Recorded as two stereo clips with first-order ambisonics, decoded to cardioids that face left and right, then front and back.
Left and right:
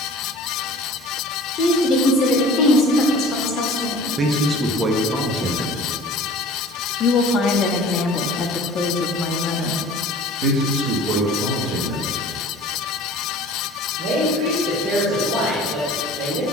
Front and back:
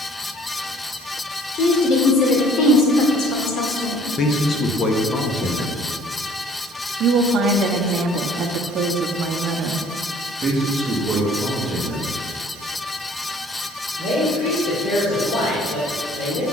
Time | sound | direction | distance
1.5 | a woman speaking | 45° left | 1.7 m
4.2 | a man speaking | 30° right | 0.7 m
7.0 | a woman speaking | 135° left | 0.7 m
10.4 | a man speaking | 105° right | 1.2 m
14.0 | a man speaking | 45° right | 2.5 m